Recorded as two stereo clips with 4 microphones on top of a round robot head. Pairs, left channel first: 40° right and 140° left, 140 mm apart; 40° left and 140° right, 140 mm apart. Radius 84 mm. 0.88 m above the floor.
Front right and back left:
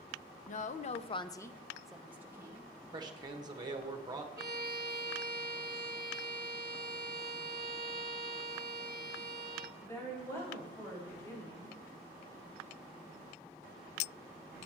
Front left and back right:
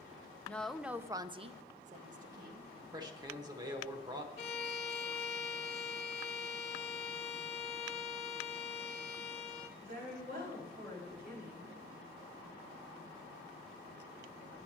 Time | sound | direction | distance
0.5 | a woman speaking | 40° right | 0.7 m
2.9 | a man speaking | straight behind | 1.1 m
4.4 | a violin | 80° left | 0.8 m
9.8 | a woman speaking | 115° right | 5.5 m